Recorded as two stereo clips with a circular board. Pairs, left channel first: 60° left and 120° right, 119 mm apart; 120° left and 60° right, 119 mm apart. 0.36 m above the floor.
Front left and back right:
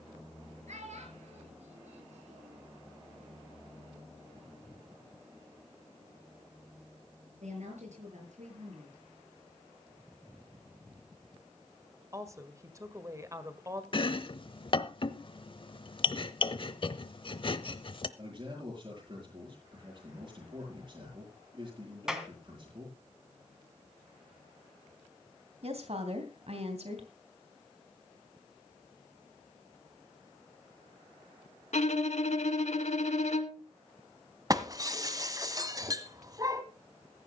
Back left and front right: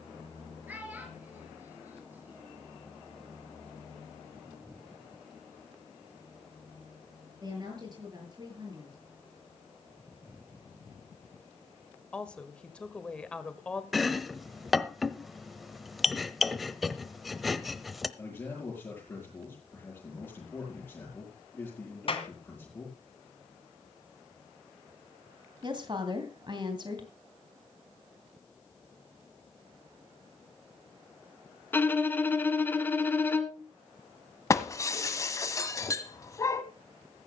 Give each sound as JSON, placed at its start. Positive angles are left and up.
{"t": 0.7, "sound": "a child speaking", "azimuth_deg": -135, "distance_m": 5.0}
{"t": 7.4, "sound": "a woman speaking", "azimuth_deg": -115, "distance_m": 7.0}
{"t": 12.1, "sound": "a woman speaking", "azimuth_deg": -165, "distance_m": 1.6}
{"t": 13.9, "sound": "chopping", "azimuth_deg": 30, "distance_m": 0.9}
{"t": 18.2, "sound": "a man speaking", "azimuth_deg": -170, "distance_m": 9.0}
{"t": 22.1, "sound": "a clap", "azimuth_deg": 155, "distance_m": 2.5}
{"t": 25.6, "sound": "a woman speaking", "azimuth_deg": -105, "distance_m": 2.5}
{"t": 31.7, "sound": "a violin", "azimuth_deg": 45, "distance_m": 1.3}
{"t": 34.5, "sound": "breaking glass", "azimuth_deg": -175, "distance_m": 1.2}